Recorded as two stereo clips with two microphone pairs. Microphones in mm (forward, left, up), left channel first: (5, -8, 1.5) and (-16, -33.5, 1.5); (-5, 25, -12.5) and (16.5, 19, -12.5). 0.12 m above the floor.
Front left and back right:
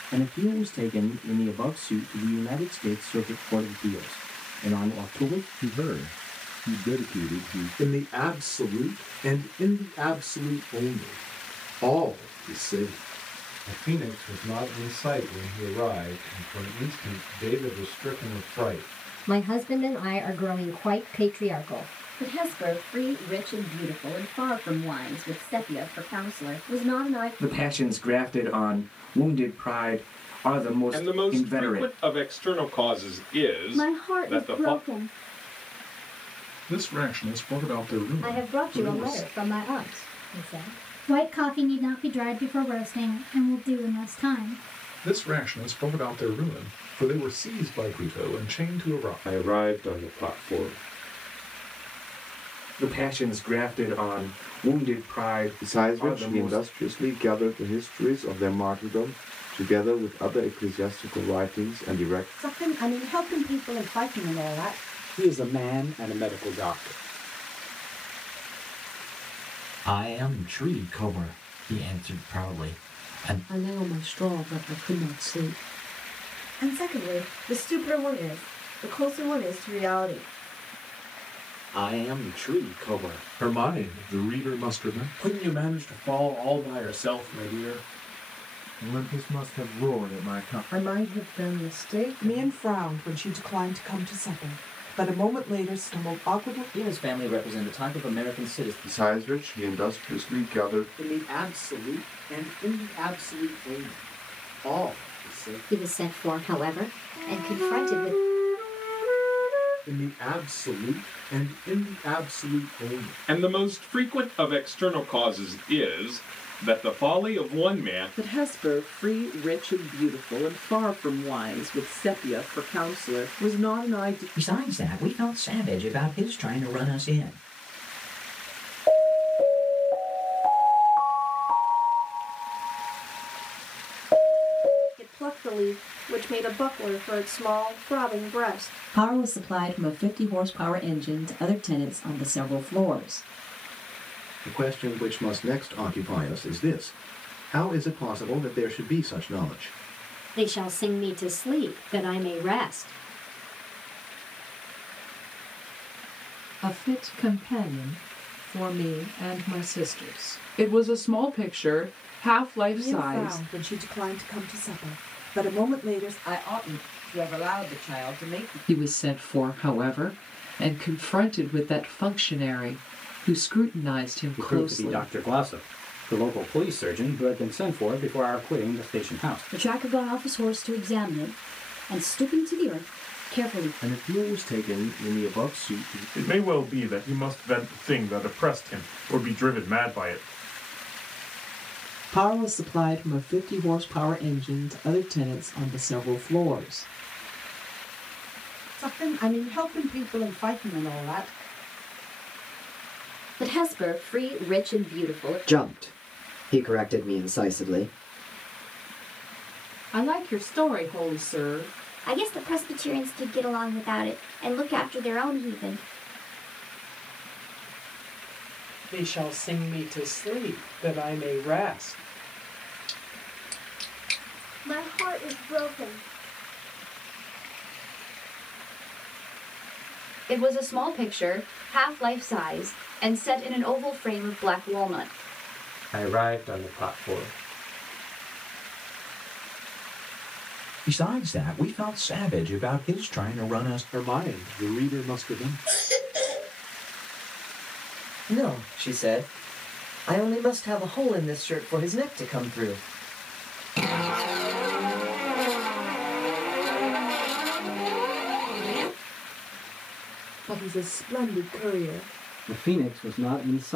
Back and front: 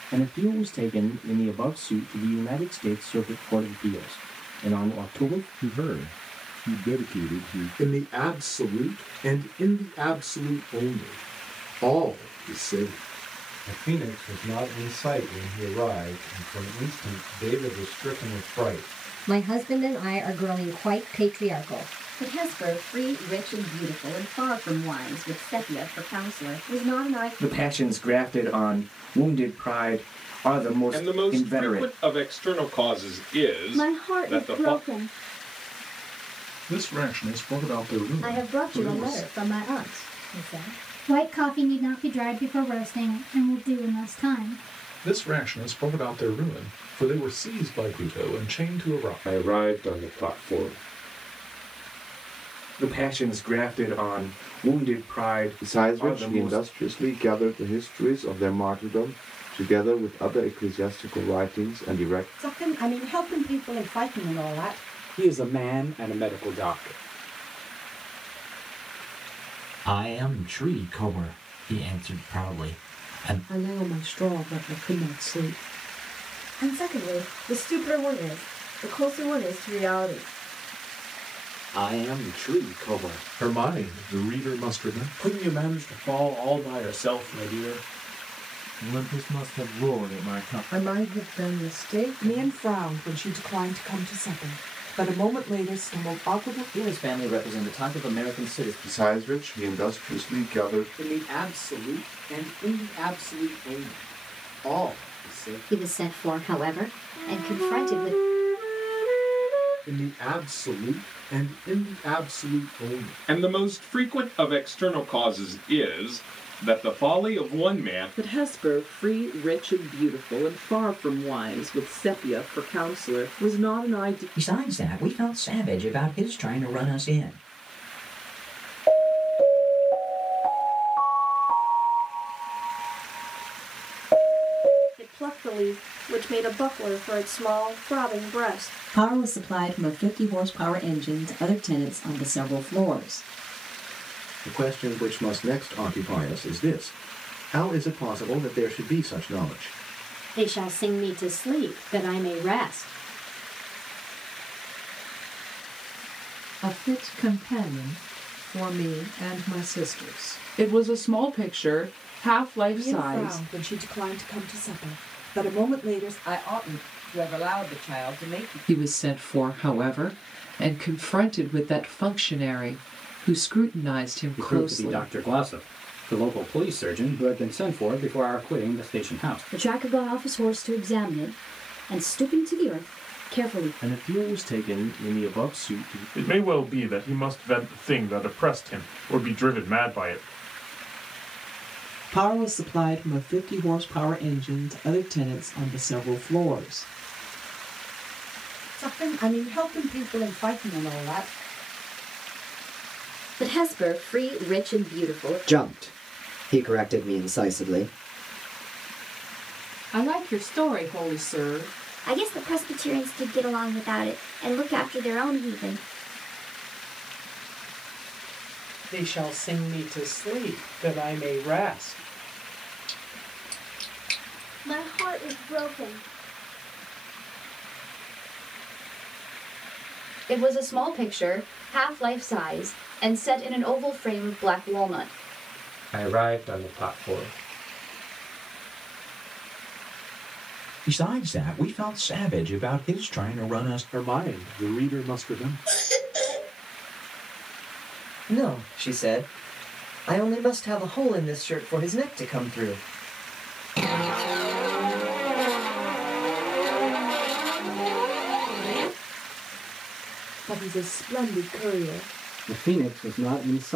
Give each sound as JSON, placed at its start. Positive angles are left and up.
{"t": 0.1, "sound": "a man speaking", "azimuth_deg": 175, "distance_m": 1.7}
{"t": 5.6, "sound": "a man speaking", "azimuth_deg": 50, "distance_m": 1.4}
{"t": 7.8, "sound": "a man speaking", "azimuth_deg": -105, "distance_m": 1.1}
{"t": 13.7, "sound": "a man speaking", "azimuth_deg": -155, "distance_m": 2.0}
{"t": 19.3, "sound": "a woman speaking", "azimuth_deg": 40, "distance_m": 1.6}
{"t": 22.2, "sound": "a woman speaking", "azimuth_deg": -145, "distance_m": 1.7}
{"t": 27.4, "sound": "a man speaking", "azimuth_deg": -140, "distance_m": 1.1}
{"t": 30.9, "sound": "a man speaking", "azimuth_deg": 110, "distance_m": 1.5}
{"t": 33.7, "sound": "a woman speaking", "azimuth_deg": 170, "distance_m": 2.0}
{"t": 36.7, "sound": "a man speaking", "azimuth_deg": 130, "distance_m": 2.0}
{"t": 38.2, "sound": "a woman speaking", "azimuth_deg": -130, "distance_m": 1.7}
{"t": 41.1, "sound": "a woman speaking", "azimuth_deg": -155, "distance_m": 2.0}
{"t": 45.0, "sound": "a man speaking", "azimuth_deg": -155, "distance_m": 2.0}
{"t": 49.2, "sound": "a man speaking", "azimuth_deg": 95, "distance_m": 1.7}
{"t": 52.8, "sound": "a man speaking", "azimuth_deg": 125, "distance_m": 1.5}
{"t": 55.6, "sound": "a man speaking", "azimuth_deg": 170, "distance_m": 1.9}
{"t": 62.4, "sound": "a woman speaking", "azimuth_deg": -165, "distance_m": 1.9}
{"t": 65.2, "sound": "a man speaking", "azimuth_deg": -175, "distance_m": 1.6}
{"t": 69.8, "sound": "a man speaking", "azimuth_deg": -160, "distance_m": 2.0}
{"t": 73.5, "sound": "a woman speaking", "azimuth_deg": 155, "distance_m": 1.2}
{"t": 76.6, "sound": "a woman speaking", "azimuth_deg": 130, "distance_m": 2.0}
{"t": 81.7, "sound": "a man speaking", "azimuth_deg": 135, "distance_m": 1.4}
{"t": 83.4, "sound": "a man speaking", "azimuth_deg": -25, "distance_m": 1.0}
{"t": 85.2, "sound": "a man speaking", "azimuth_deg": -140, "distance_m": 2.0}
{"t": 88.8, "sound": "a man speaking", "azimuth_deg": 35, "distance_m": 1.6}
{"t": 90.7, "sound": "a woman speaking", "azimuth_deg": 25, "distance_m": 1.3}
{"t": 92.2, "sound": "a woman speaking", "azimuth_deg": 170, "distance_m": 1.7}
{"t": 96.7, "sound": "a man speaking", "azimuth_deg": 130, "distance_m": 1.7}
{"t": 98.8, "sound": "a man speaking", "azimuth_deg": -110, "distance_m": 1.9}
{"t": 101.0, "sound": "a man speaking", "azimuth_deg": -145, "distance_m": 1.7}
{"t": 105.7, "sound": "a woman speaking", "azimuth_deg": -110, "distance_m": 1.3}
{"t": 107.2, "sound": "a flute", "azimuth_deg": -150, "distance_m": 1.3}
{"t": 109.9, "sound": "a man speaking", "azimuth_deg": 85, "distance_m": 1.2}
{"t": 113.3, "sound": "a man speaking", "azimuth_deg": -150, "distance_m": 1.2}
{"t": 118.2, "sound": "a woman speaking", "azimuth_deg": -50, "distance_m": 1.6}
{"t": 124.4, "sound": "a man speaking", "azimuth_deg": -155, "distance_m": 1.9}
{"t": 128.9, "sound": "an alarm", "azimuth_deg": -75, "distance_m": 1.2}
{"t": 135.0, "sound": "a woman speaking", "azimuth_deg": 85, "distance_m": 1.0}
{"t": 138.9, "sound": "a woman speaking", "azimuth_deg": -150, "distance_m": 1.3}
{"t": 144.4, "sound": "a man speaking", "azimuth_deg": 115, "distance_m": 1.9}
{"t": 150.4, "sound": "a woman speaking", "azimuth_deg": 145, "distance_m": 1.3}
{"t": 156.6, "sound": "a woman speaking", "azimuth_deg": 170, "distance_m": 1.2}
{"t": 160.6, "sound": "a woman speaking", "azimuth_deg": -175, "distance_m": 1.3}
{"t": 162.7, "sound": "a woman speaking", "azimuth_deg": -170, "distance_m": 2.0}
{"t": 166.2, "sound": "a woman speaking", "azimuth_deg": 155, "distance_m": 1.9}
{"t": 168.7, "sound": "a woman speaking", "azimuth_deg": 65, "distance_m": 1.5}
{"t": 174.4, "sound": "a man speaking", "azimuth_deg": -65, "distance_m": 1.4}
{"t": 179.5, "sound": "a woman speaking", "azimuth_deg": -170, "distance_m": 1.4}
{"t": 183.8, "sound": "a man speaking", "azimuth_deg": 65, "distance_m": 1.4}
{"t": 186.2, "sound": "a man speaking", "azimuth_deg": 175, "distance_m": 1.6}
{"t": 192.1, "sound": "a woman speaking", "azimuth_deg": 160, "distance_m": 1.6}
{"t": 198.8, "sound": "a woman speaking", "azimuth_deg": -115, "distance_m": 1.9}
{"t": 203.4, "sound": "a woman speaking", "azimuth_deg": -105, "distance_m": 1.1}
{"t": 205.5, "sound": "a man speaking", "azimuth_deg": 70, "distance_m": 1.2}
{"t": 209.9, "sound": "a woman speaking", "azimuth_deg": 100, "distance_m": 1.5}
{"t": 212.1, "sound": "a woman speaking", "azimuth_deg": 15, "distance_m": 1.3}
{"t": 218.9, "sound": "a woman speaking", "azimuth_deg": 130, "distance_m": 1.7}
{"t": 222.9, "sound": "a splash", "azimuth_deg": 130, "distance_m": 1.2}
{"t": 224.7, "sound": "a woman speaking", "azimuth_deg": -155, "distance_m": 1.7}
{"t": 230.3, "sound": "a woman speaking", "azimuth_deg": -110, "distance_m": 1.8}
{"t": 235.9, "sound": "a man speaking", "azimuth_deg": 25, "distance_m": 1.8}
{"t": 240.9, "sound": "a man speaking", "azimuth_deg": 160, "distance_m": 1.9}
{"t": 243.9, "sound": "a man speaking", "azimuth_deg": 180, "distance_m": 1.5}
{"t": 245.7, "sound": "a baby crying", "azimuth_deg": -155, "distance_m": 1.7}
{"t": 248.3, "sound": "a man speaking", "azimuth_deg": -170, "distance_m": 1.6}
{"t": 253.8, "sound": "a zipper", "azimuth_deg": 130, "distance_m": 1.7}
{"t": 260.5, "sound": "a woman speaking", "azimuth_deg": 175, "distance_m": 1.7}
{"t": 262.5, "sound": "a man speaking", "azimuth_deg": -165, "distance_m": 1.1}